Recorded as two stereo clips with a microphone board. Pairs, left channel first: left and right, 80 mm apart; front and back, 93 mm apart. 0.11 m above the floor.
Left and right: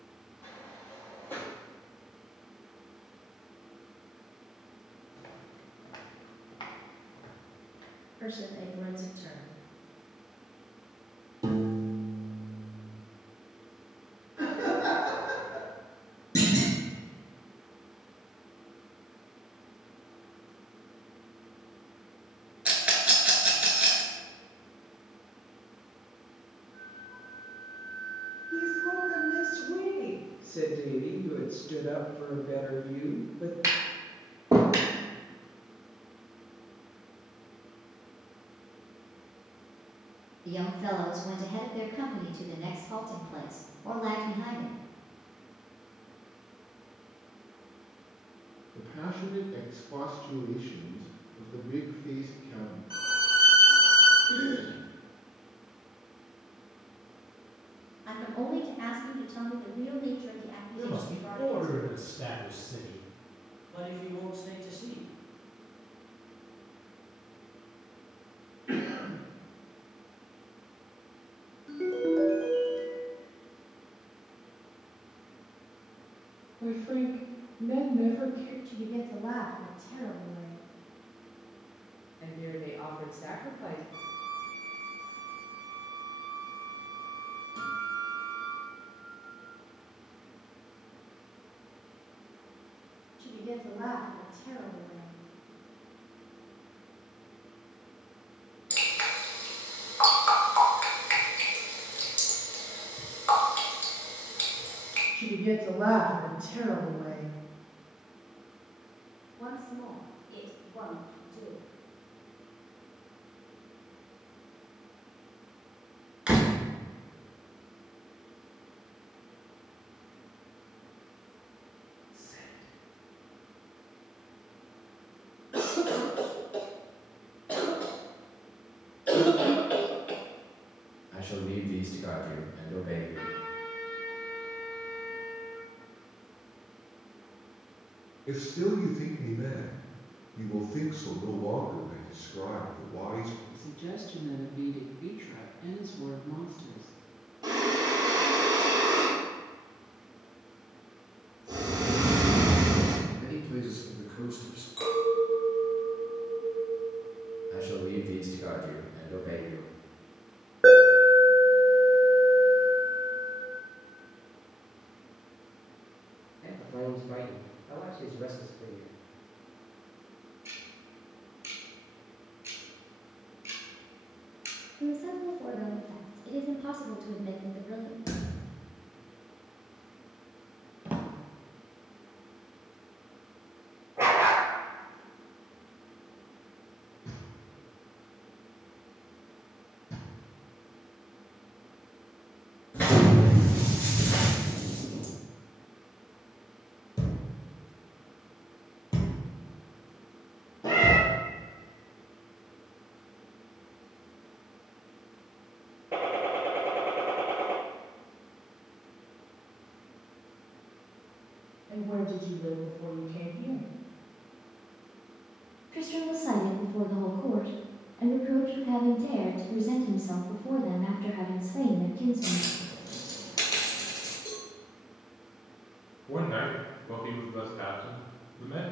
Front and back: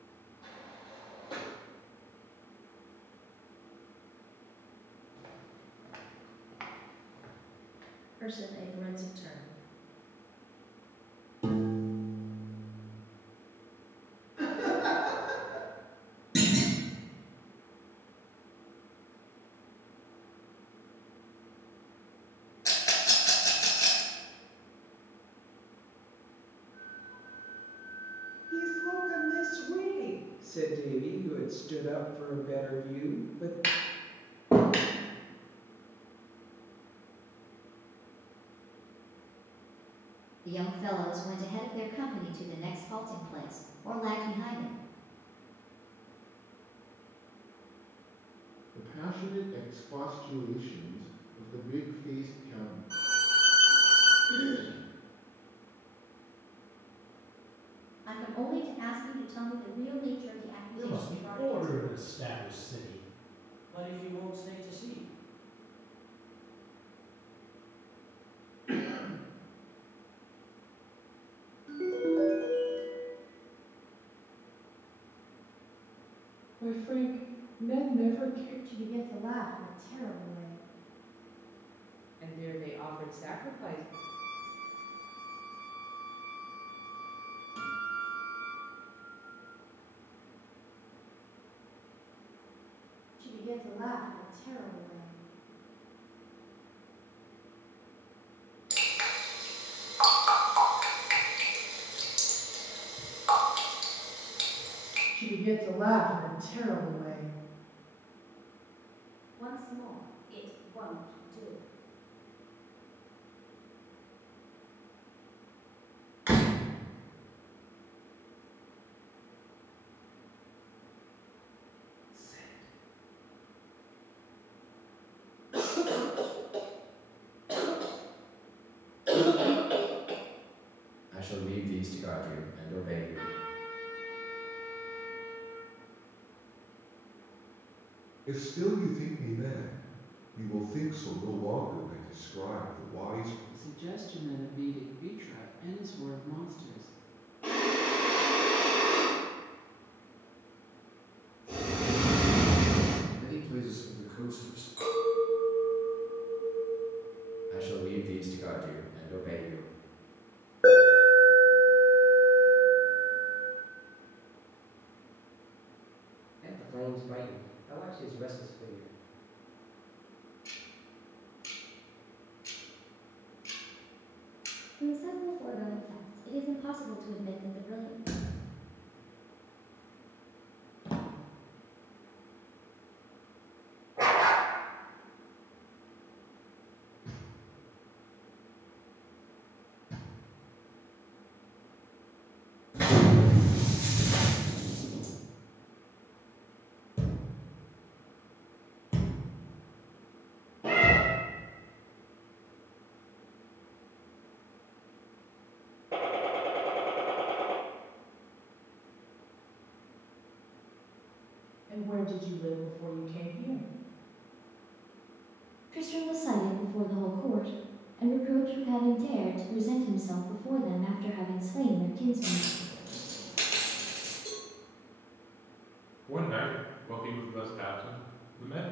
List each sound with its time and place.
0.4 s a sliding door: 25° left, 1.7 m
5.2 s footsteps: 145° left, 1.1 m; by 7.9 s 65° left, 1.4 m
8.2 s a woman speaking: 105° right, 1.8 m
11.4 s a piano: 120° right, 0.6 m
14.4 s laughter: 110° right, 1.8 m
16.4 s a clunk: 90° left, 1.6 m
22.6 s a rattle: 25° right, 0.6 m
26.7 s a flute: 30° left, 1.0 m
28.5 s a woman speaking: 85° left, 1.1 m
33.6 s tapping: 65° right, 1.1 m
40.5 s a woman speaking: 20° right, 1.1 m
48.8 s a man speaking: 145° left, 1.5 m
52.9 s a violin: 150° left, 1.0 m
54.3 s a cough: 105° left, 1.9 m
58.0 s a woman speaking: 5° left, 1.6 m
60.8 s a man speaking: 150° left, 1.8 m
63.7 s a man speaking: 5° left, 1.2 m
68.7 s a cough: 40° right, 1.8 m
71.7 s a ringtone: 175° left, 0.8 m
76.6 s a woman speaking: 50° right, 1.6 m
78.7 s a woman speaking: 120° left, 1.8 m
82.2 s a woman speaking: 70° left, 1.3 m
83.9 s a trumpet: 160° left, 1.2 m
87.6 s a guitar: 100° right, 1.0 m
93.2 s a woman speaking: 5° right, 1.8 m
98.7 s dripping: 115° left, 0.8 m
105.2 s a woman speaking: 140° right, 1.3 m
109.4 s a woman speaking: 85° left, 1.7 m
116.3 s a door slam: 145° right, 0.8 m
122.1 s whispering: 45° left, 1.8 m
125.5 s a cough: 130° left, 1.1 m
131.1 s a man speaking: 75° left, 1.7 m
133.2 s a trumpet: 150° left, 1.5 m
138.3 s a man speaking: 130° left, 1.7 m
143.5 s a woman speaking: 140° left, 1.2 m
147.4 s breathing: 70° right, 0.9 m
153.1 s a man speaking: 5° right, 1.7 m
154.8 s a clink: 5° left, 1.1 m
157.5 s a man speaking: 85° right, 1.4 m
160.6 s an alarm: 10° right, 0.9 m
166.4 s a man speaking: 95° left, 1.3 m
170.4 s ticking: 45° right, 0.7 m
174.8 s a woman speaking: 20° right, 1.2 m
178.1 s a thud: 120° left, 1.2 m
180.8 s a drawer: 20° right, 0.6 m
184.0 s a dog barking: 140° right, 0.7 m
187.1 s knocking: 65° left, 1.6 m
192.7 s an explosion: 45° left, 1.4 m
197.0 s a thud: 60° left, 0.9 m
200.6 s a cat meowing: 70° left, 1.2 m
205.9 s a gunshot: 140° right, 0.8 m
211.7 s a woman speaking: 70° right, 1.8 m
215.7 s a woman speaking: 45° left, 1.8 m
222.2 s a dropped coin: 120° left, 1.3 m
224.2 s a cowbell: 50° left, 2.0 m
226.1 s a man speaking: 75° left, 1.4 m